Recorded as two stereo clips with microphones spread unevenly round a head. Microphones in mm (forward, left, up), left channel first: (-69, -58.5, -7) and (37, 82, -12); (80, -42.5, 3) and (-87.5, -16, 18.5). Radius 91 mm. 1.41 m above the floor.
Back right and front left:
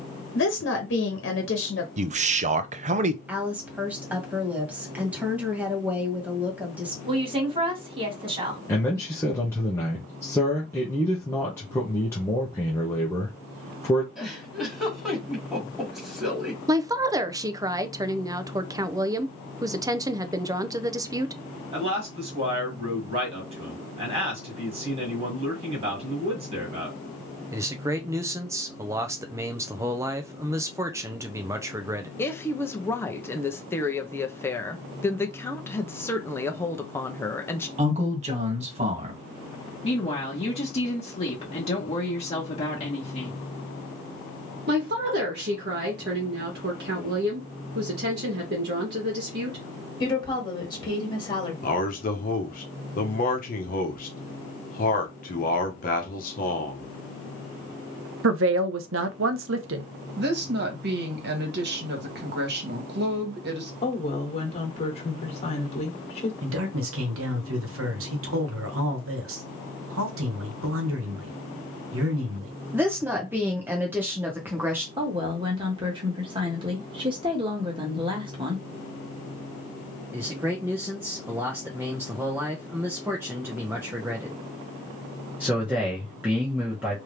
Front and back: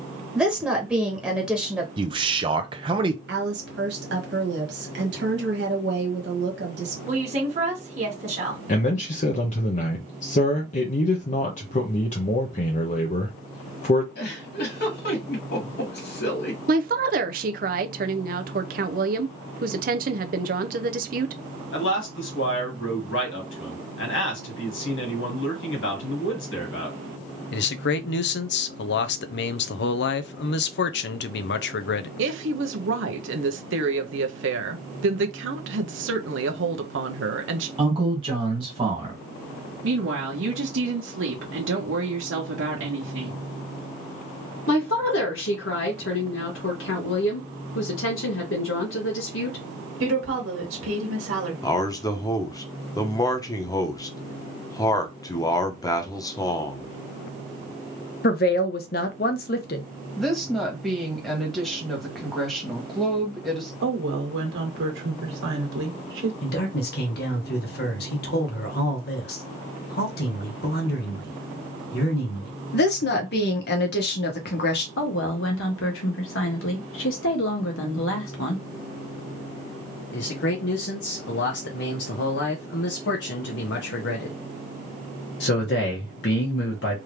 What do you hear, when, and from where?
0.3 s a woman speaking: 105° right, 1.1 m
2.0 s a man speaking: 105° left, 0.7 m
3.3 s a woman speaking: 135° left, 1.6 m
7.1 s a woman speaking: 115° left, 1.9 m
8.7 s a man speaking: 50° right, 0.9 m
14.2 s a giggle: 35° right, 1.7 m
16.7 s a woman speaking: 125° left, 0.6 m
21.7 s a man speaking: 5° right, 1.8 m
27.5 s a man speaking: 20° right, 0.6 m
32.2 s a woman speaking: 155° left, 0.9 m
37.8 s a man speaking: 105° left, 2.0 m
39.8 s a woman speaking: 175° left, 1.3 m
44.7 s a woman speaking: 15° left, 1.4 m
50.0 s a woman speaking: 175° left, 1.7 m
51.6 s a man speaking: 80° right, 1.1 m
58.2 s a woman speaking: 35° left, 0.7 m
60.2 s a woman speaking: 80° left, 1.5 m
63.8 s a woman speaking: straight behind, 1.6 m
66.4 s a man speaking: 30° left, 1.3 m
72.7 s a woman speaking: 25° right, 1.3 m
75.0 s a woman speaking: 15° right, 1.5 m
80.1 s a man speaking: 25° right, 1.0 m
85.4 s a man speaking: 30° right, 1.2 m